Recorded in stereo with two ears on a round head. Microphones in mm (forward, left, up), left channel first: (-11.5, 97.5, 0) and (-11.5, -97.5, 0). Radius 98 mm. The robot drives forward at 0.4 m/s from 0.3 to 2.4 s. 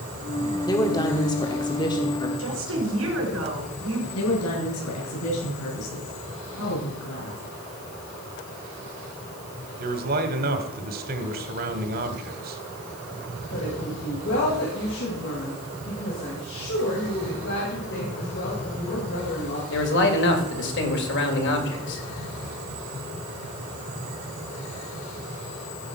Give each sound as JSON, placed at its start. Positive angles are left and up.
{"t": 0.7, "sound": "a woman speaking", "side_deg": 20, "distance_m": 1.2}
{"t": 2.4, "sound": "a woman speaking", "side_deg": -70, "distance_m": 5.0}
{"t": 4.1, "sound": "a woman speaking", "side_deg": 75, "distance_m": 6.5}
{"t": 9.8, "sound": "a man speaking", "side_deg": -45, "distance_m": 1.5}
{"t": 13.5, "sound": "a woman speaking", "side_deg": 60, "distance_m": 3.0}
{"t": 19.7, "sound": "a man speaking", "side_deg": 60, "distance_m": 2.0}